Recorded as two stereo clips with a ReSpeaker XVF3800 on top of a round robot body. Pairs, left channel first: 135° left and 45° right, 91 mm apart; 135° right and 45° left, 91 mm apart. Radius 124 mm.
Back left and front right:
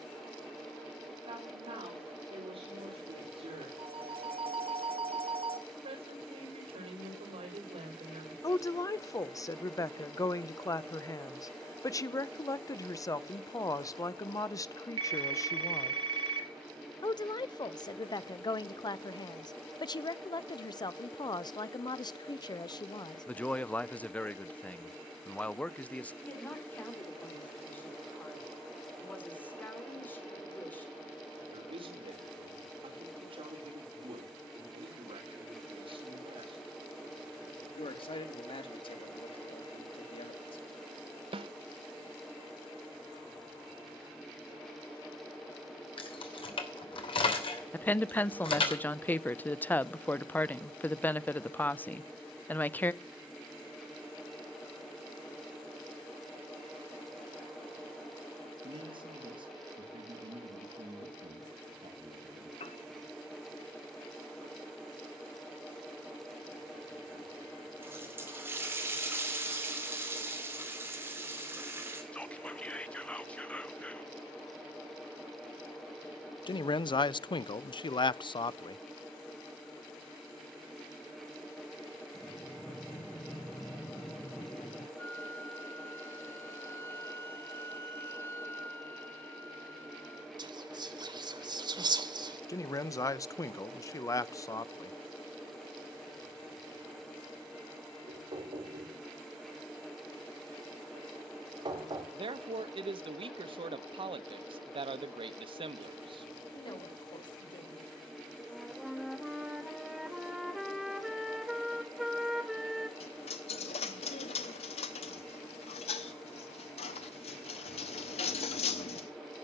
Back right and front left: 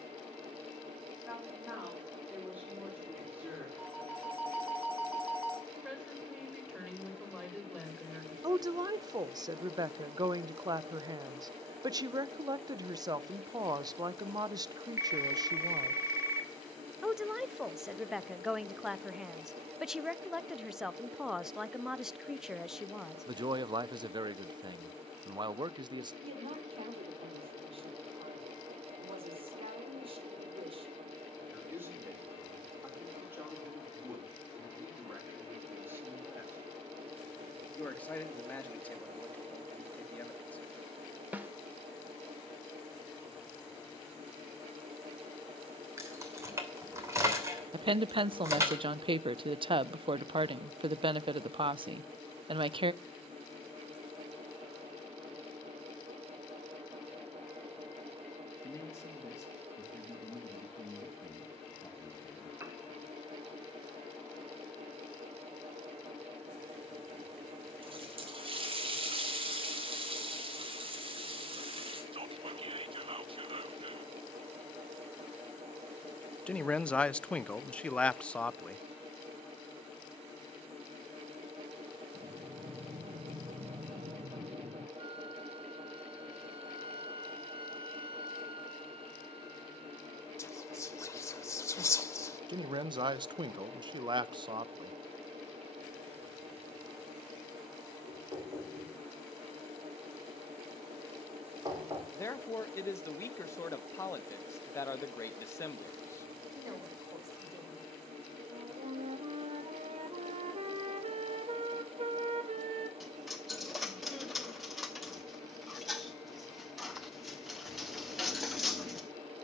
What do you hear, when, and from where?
1.3 s a woman speaking: 30° right, 4 m
3.8 s a phone ringing: 35° right, 2 m
5.8 s a woman speaking: 35° right, 5 m
8.4 s a woman speaking: 85° left, 0.8 m
15.0 s a phone ringing: 15° right, 2 m
17.0 s a woman speaking: 125° left, 0.6 m
23.3 s a man speaking: 65° left, 0.6 m
26.2 s a woman speaking: 65° left, 3 m
31.4 s a man speaking: 25° right, 4 m
37.8 s a man speaking: 150° left, 2.5 m
41.3 s a snare drum: 25° right, 1.2 m
46.0 s keys jangling: 105° left, 3 m
47.7 s a woman speaking: 65° left, 0.6 m
58.6 s a man speaking: 65° right, 2 m
62.6 s a piano: 110° left, 0.8 m
67.8 s a running tap: 20° left, 3 m
72.1 s whispering: 60° left, 0.6 m
76.5 s a man speaking: 150° left, 0.5 m
82.1 s breathing: 65° left, 0.5 m
85.0 s a flute: 65° left, 1.0 m
90.4 s whispering: 80° right, 1.5 m
92.5 s a man speaking: 80° left, 0.7 m
98.1 s knocking: 5° right, 2 m
102.1 s a man speaking: 75° right, 1.0 m
106.5 s a woman speaking: 100° left, 5.5 m
108.4 s a flute: 45° left, 1.5 m
113.0 s a dropped coin: 135° left, 0.8 m